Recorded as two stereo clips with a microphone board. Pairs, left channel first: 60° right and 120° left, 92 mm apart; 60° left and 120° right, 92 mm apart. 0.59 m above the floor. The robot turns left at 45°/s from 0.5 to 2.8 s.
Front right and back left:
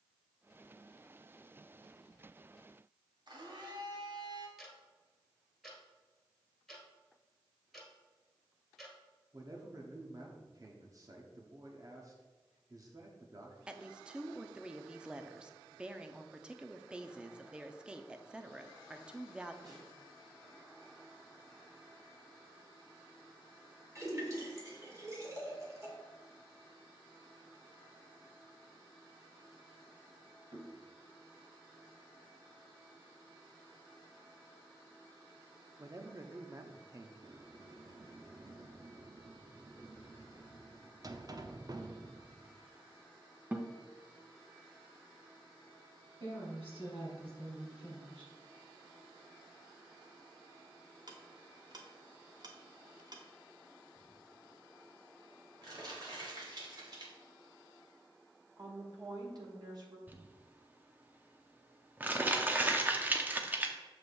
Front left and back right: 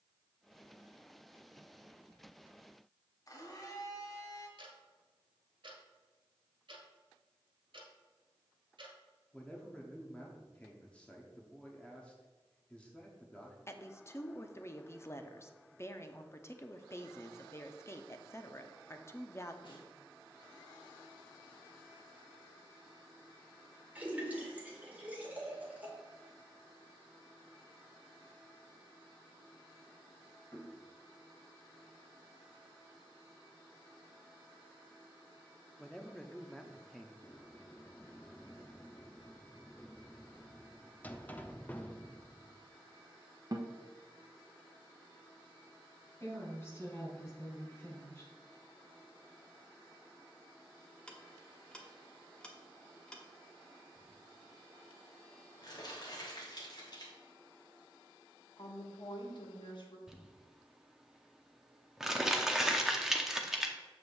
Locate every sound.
3.3 s a blender: 100° left, 1.4 m
4.6 s ticking: 150° right, 1.8 m
9.3 s a man speaking: 130° left, 1.1 m
13.7 s a woman speaking: 55° left, 0.6 m
19.6 s a snare drum: 80° left, 2.5 m
23.9 s a splash: 170° left, 2 m
30.5 s knocking: 125° left, 3 m
35.8 s a man speaking: 145° left, 0.7 m
37.2 s a sliding door: 125° left, 0.6 m
43.5 s a guitar: 165° right, 1.0 m
46.2 s a woman speaking: 120° left, 3.5 m
51.1 s ticking: 135° left, 1.1 m
54.0 s crumpling: 90° left, 2 m
58.6 s a woman speaking: 85° left, 2 m
60.1 s crumpling: 160° left, 0.8 m